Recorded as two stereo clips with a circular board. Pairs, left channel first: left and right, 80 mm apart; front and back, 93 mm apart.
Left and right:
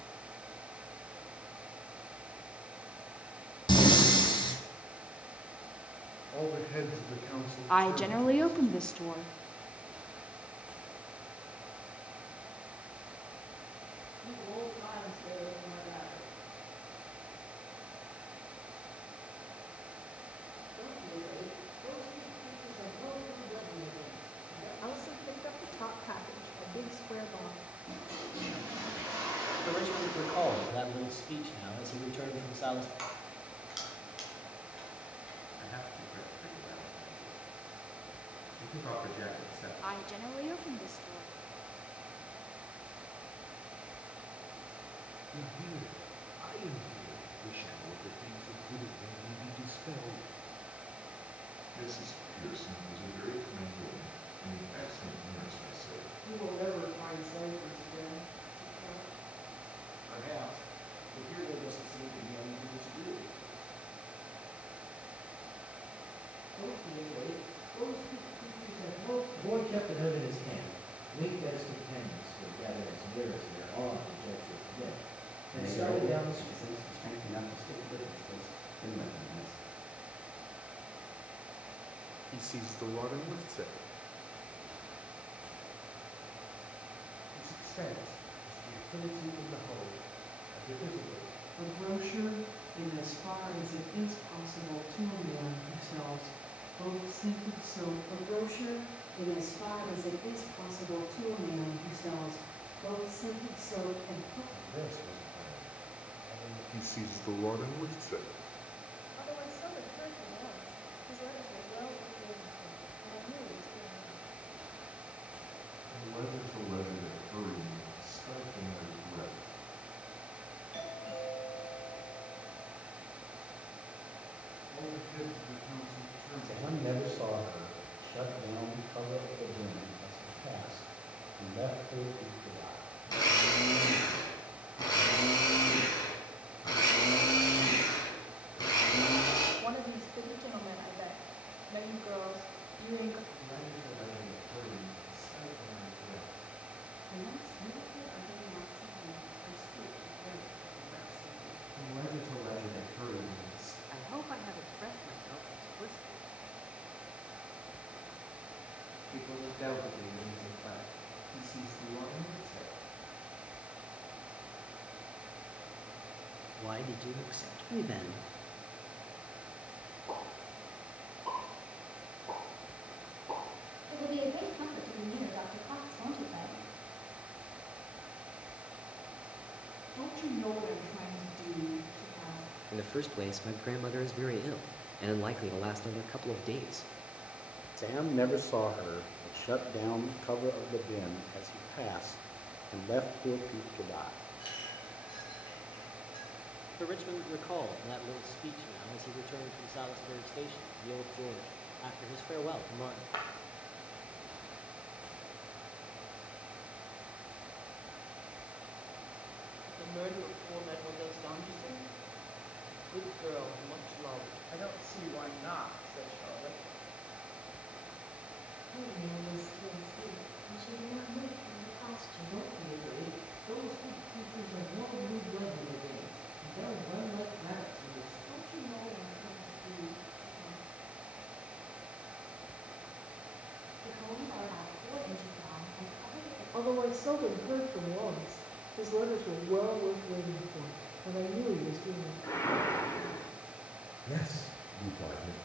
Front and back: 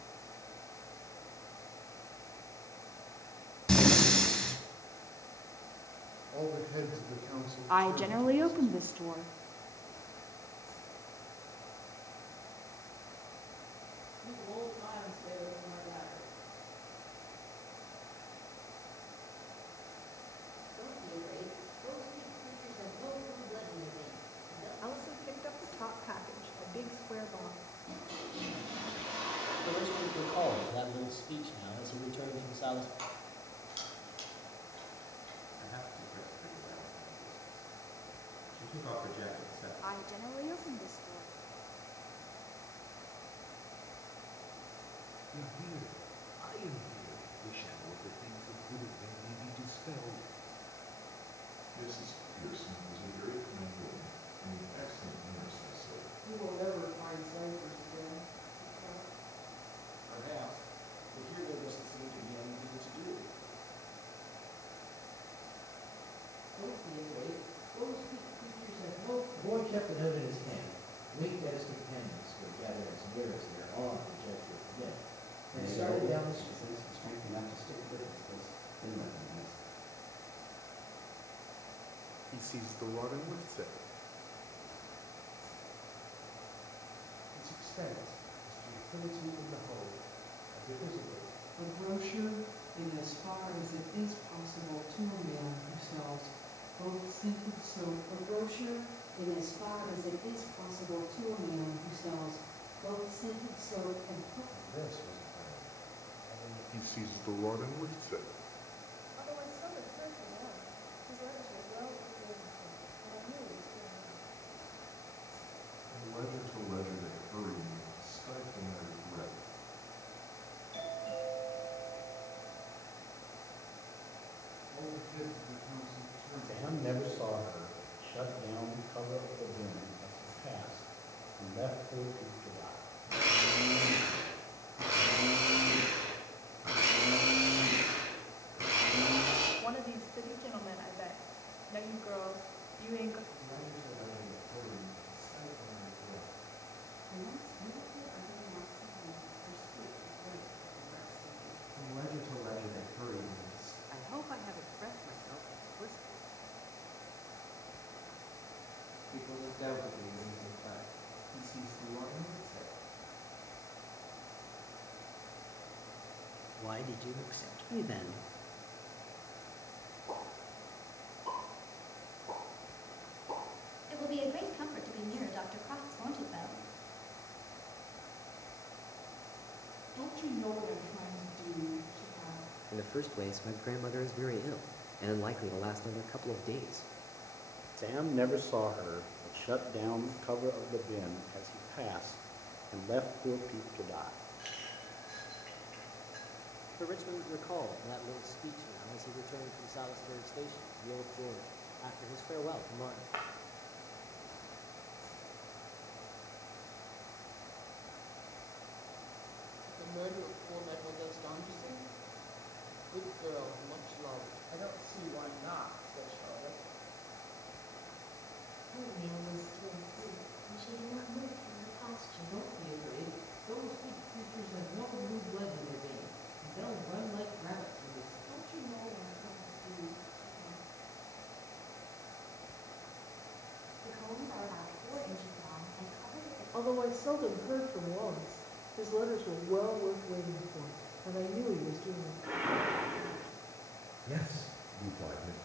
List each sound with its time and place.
3.7 s breathing: 80° left, 1.6 m
6.3 s a man speaking: 160° left, 2.5 m
7.7 s a woman speaking: 155° left, 0.8 m
14.2 s a woman speaking: 160° right, 7.5 m
20.8 s a woman speaking: 135° right, 7 m
24.8 s a woman speaking: 65° left, 2 m
27.9 s a toilet flushing: 155° right, 6.5 m
29.6 s a man speaking: 15° left, 2.5 m
33.0 s keys jangling: 175° right, 5 m
35.6 s a man speaking: 35° left, 4.5 m
39.8 s a woman speaking: 10° left, 0.9 m
45.3 s a man speaking: 45° right, 1.6 m
51.8 s a man speaking: 175° left, 6 m
56.2 s a woman speaking: 145° left, 8.5 m
60.1 s a man speaking: 160° right, 3.5 m
66.6 s a woman speaking: 140° left, 4 m
69.3 s a man speaking: straight behind, 6.5 m
75.5 s a man speaking: 160° left, 8.5 m
82.3 s a man speaking: 150° right, 1.3 m
87.3 s a man speaking: 150° left, 2 m
91.6 s a woman speaking: 160° right, 4.5 m
98.1 s a woman speaking: 140° left, 8.5 m
104.5 s a man speaking: 45° right, 2.0 m
106.7 s a man speaking: 55° left, 1.1 m
109.2 s a woman speaking: 135° left, 2 m
115.9 s a man speaking: 130° right, 5 m
120.7 s a doorbell: 160° right, 6 m
124.7 s a man speaking: 165° left, 4 m
126.4 s a man speaking: 110° right, 2.5 m
133.1 s a blender: 120° left, 4 m
139.6 s a woman speaking: 65° right, 1.9 m
143.3 s a man speaking: 175° left, 3.5 m
147.1 s a woman speaking: 170° right, 9 m
151.8 s a man speaking: 135° right, 4 m
153.9 s a man speaking: 145° right, 1.1 m
159.1 s a man speaking: 25° left, 2.5 m
161.3 s a man speaking: 120° left, 3 m
166.6 s a man speaking: 45° right, 1.2 m
170.1 s a pop: 175° right, 8 m
173.9 s a woman speaking: 90° right, 3 m
179.9 s a woman speaking: 45° left, 4 m
182.7 s a man speaking: 5° right, 0.8 m
187.8 s a man speaking: 130° left, 1.1 m
194.4 s a clink: 100° left, 4.5 m
196.8 s a man speaking: 20° left, 1.0 m
203.1 s breaking glass: 120° left, 2 m
209.7 s a woman speaking: 155° right, 1.7 m
214.5 s a woman speaking: 165° left, 2.5 m
218.7 s a woman speaking: 85° left, 5.5 m
222.3 s a woman speaking: 120° right, 4 m
228.3 s a woman speaking: 165° left, 5 m
233.8 s a woman speaking: 130° right, 3.5 m
236.5 s a woman speaking: 100° right, 1.6 m
242.2 s a whoosh: 115° left, 1.7 m
244.1 s a man speaking: 120° left, 1.6 m